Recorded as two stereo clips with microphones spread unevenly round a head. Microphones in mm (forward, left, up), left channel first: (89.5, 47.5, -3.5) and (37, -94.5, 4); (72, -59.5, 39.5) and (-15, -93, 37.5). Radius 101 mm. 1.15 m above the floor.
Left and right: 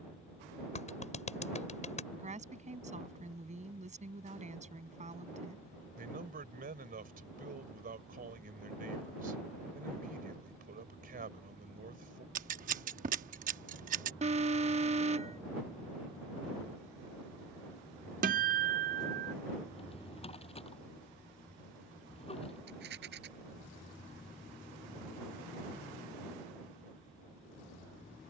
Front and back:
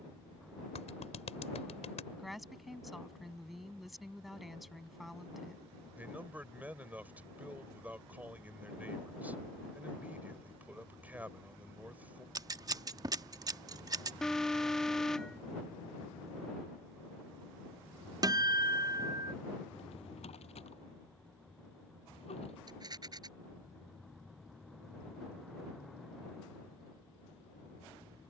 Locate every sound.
0.8 s a clap: 30° left
2.1 s a woman speaking: 70° right
6.0 s a man speaking: 85° right
12.3 s scissors: 120° right
14.2 s an alarm: 65° right
18.2 s a guitar: 125° right
19.7 s a drawer: 20° left
22.7 s a rattle: 115° right